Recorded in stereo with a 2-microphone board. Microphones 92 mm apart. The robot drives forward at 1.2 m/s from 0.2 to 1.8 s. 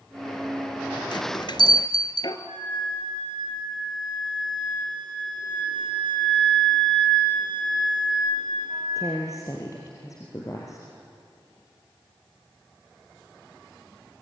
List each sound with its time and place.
1.1 s a bell: 55° left (ahead or behind), 1.5 m; by 2.4 s 50° left (ahead or behind), 1.6 m
2.5 s a flute: 55° right (ahead or behind), 3.5 m
8.9 s a woman speaking: 35° left (ahead or behind), 3.5 m